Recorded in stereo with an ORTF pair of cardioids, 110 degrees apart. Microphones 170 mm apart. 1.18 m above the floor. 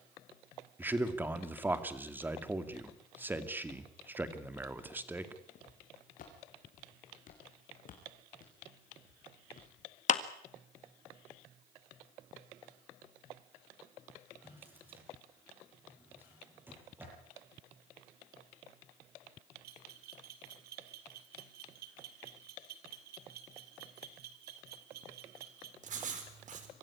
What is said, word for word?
"You should have gone to the foxes as I told you," said she, striking the mare with a stick.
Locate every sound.
0.8 s a man speaking: 10° right, 2.5 m
5.5 s footsteps: 55° left, 5 m
10.1 s a clap: 45° left, 1.7 m
14.4 s a drawer: 10° right, 9.5 m
19.6 s a bell: 70° right, 2.5 m
25.8 s writing: 45° right, 4 m